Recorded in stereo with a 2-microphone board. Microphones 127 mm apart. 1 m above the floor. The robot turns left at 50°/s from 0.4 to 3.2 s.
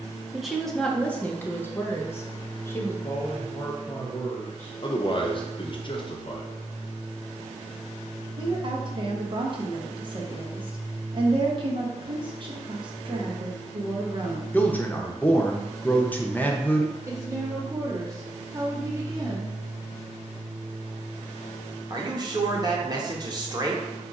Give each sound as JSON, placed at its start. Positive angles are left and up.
{"t": 0.3, "sound": "a woman speaking", "side_deg": 0, "distance_m": 0.5}
{"t": 3.0, "sound": "a man speaking", "side_deg": 25, "distance_m": 0.5}
{"t": 4.8, "sound": "a man speaking", "side_deg": 40, "distance_m": 0.5}
{"t": 8.4, "sound": "a woman speaking", "side_deg": -40, "distance_m": 0.7}
{"t": 14.5, "sound": "a man speaking", "side_deg": 15, "distance_m": 0.5}
{"t": 17.1, "sound": "a woman speaking", "side_deg": -25, "distance_m": 0.8}
{"t": 21.9, "sound": "a man speaking", "side_deg": -35, "distance_m": 0.8}